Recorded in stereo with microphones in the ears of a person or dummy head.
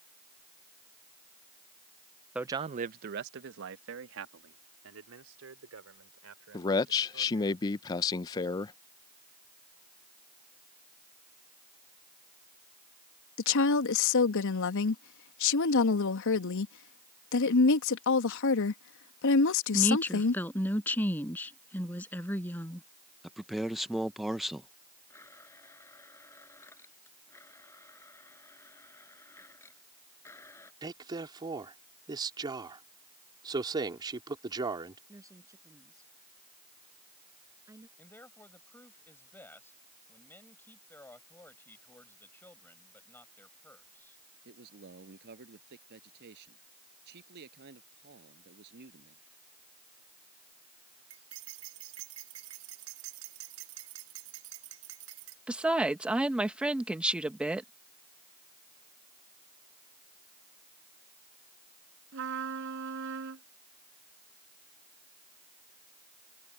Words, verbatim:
So John lived the rest of his life very happily, and administered the government after... Wretch, she may be passing fair. The child is so good and loving, she went on a little hurriedly, that it makes it all the harder, but I must do Nature something. Nature felt no change, and was ever young. I prepared a small parcel. Take, therefore, this jar. So saying, she put the jar into... Nursing chickens. I know. And therefore the proof is best when men keep their authority towards the children, but not their purse. It was low and covered with thick vegetation, chiefly a kind of palm that was new to me. Besides, I and my friend can shoot a bit.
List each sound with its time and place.
2.4 s a man speaking: 5° right (ahead or behind); by 7.5 s 85° right
6.5 s a man speaking: 25° left (ahead or behind)
13.4 s a woman speaking: 70° left (ahead or behind)
19.7 s a woman speaking: 10° left (ahead or behind)
23.2 s a man speaking: centre (ahead or behind)
25.1 s a blender: 15° left (ahead or behind)
30.8 s a man speaking: 25° right (ahead or behind)
35.1 s a woman speaking: 15° right (ahead or behind)
38.0 s a man speaking: 15° left (ahead or behind)
44.5 s a man speaking: 60° right (ahead or behind)
51.1 s cutlery clinking: 85° right
55.5 s a woman speaking: 5° right (ahead or behind)
62.1 s a trumpet: 70° right (ahead or behind)